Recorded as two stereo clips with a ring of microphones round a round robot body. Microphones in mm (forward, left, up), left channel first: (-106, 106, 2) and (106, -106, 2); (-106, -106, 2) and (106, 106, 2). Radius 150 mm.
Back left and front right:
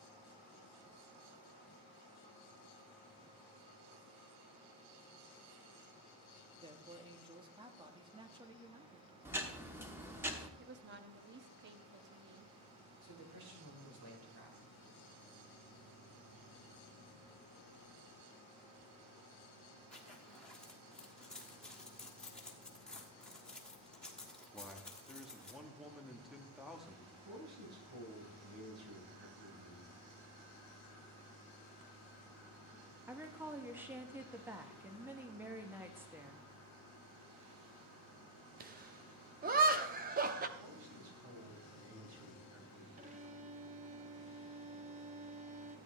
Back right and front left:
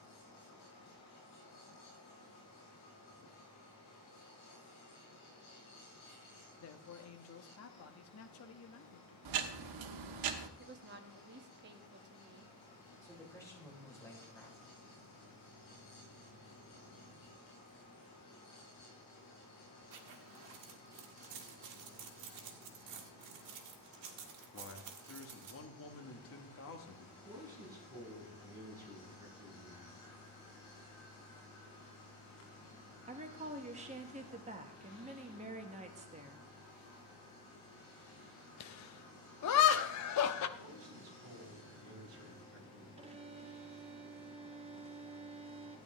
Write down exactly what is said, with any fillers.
Therefore, angels have bodies naturally united. It was not in the least painful to me. So the Christian movement was like that. Why, there's one woman in ten thousand. Of course it's cold and the answer is I recall your shanty at the back and many merry nights there.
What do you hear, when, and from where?
6.6 s a man speaking: 115° right, 1.1 m
9.2 s ticking: 35° left, 1.0 m
10.6 s a woman speaking: straight ahead, 1.0 m
13.0 s a man speaking: 55° right, 4 m
19.9 s a zipper: 50° left, 1.5 m
24.5 s a man speaking: 135° right, 1.3 m
27.2 s a man speaking: 35° right, 6 m
33.1 s a woman speaking: 30° left, 1.0 m
38.6 s laughter: 105° right, 0.9 m
40.6 s a man speaking: straight ahead, 3.5 m
43.0 s a violin: 5° right, 0.7 m